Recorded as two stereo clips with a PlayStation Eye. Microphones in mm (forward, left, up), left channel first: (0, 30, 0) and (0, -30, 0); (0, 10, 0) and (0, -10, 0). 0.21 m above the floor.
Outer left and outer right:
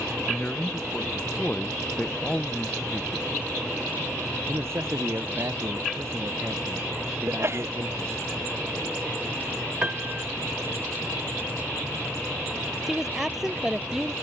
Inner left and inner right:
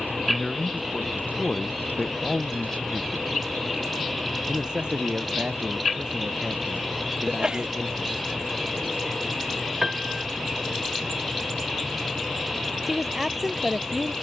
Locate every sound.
0.3 s a man speaking: 15° left (ahead or behind)
4.5 s a man speaking: 45° right (ahead or behind)
7.3 s a sneeze: 45° right (ahead or behind)
9.8 s a piano: 25° right (ahead or behind)
12.9 s a woman speaking: 10° right (ahead or behind)